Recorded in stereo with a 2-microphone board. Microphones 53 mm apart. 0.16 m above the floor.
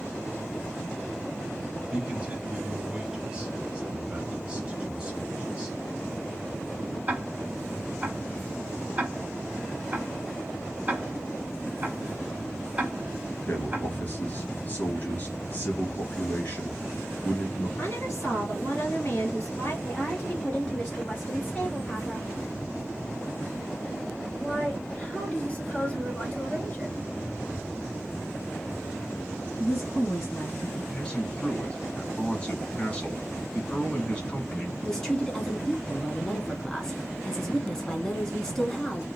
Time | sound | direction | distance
1.9 | a man speaking | 20° right (ahead or behind) | 1.3 m
7.1 | ticking | 35° right (ahead or behind) | 0.6 m
13.5 | a man speaking | 40° left (ahead or behind) | 1.8 m
17.8 | a woman speaking | 55° left (ahead or behind) | 2 m
19.8 | a woman speaking | 35° left (ahead or behind) | 1.4 m
24.4 | a woman speaking | 30° left (ahead or behind) | 1.7 m
29.6 | a woman speaking | 55° left (ahead or behind) | 2.5 m
30.9 | a man speaking | 20° left (ahead or behind) | 1.0 m
34.8 | a woman speaking | 10° left (ahead or behind) | 1.2 m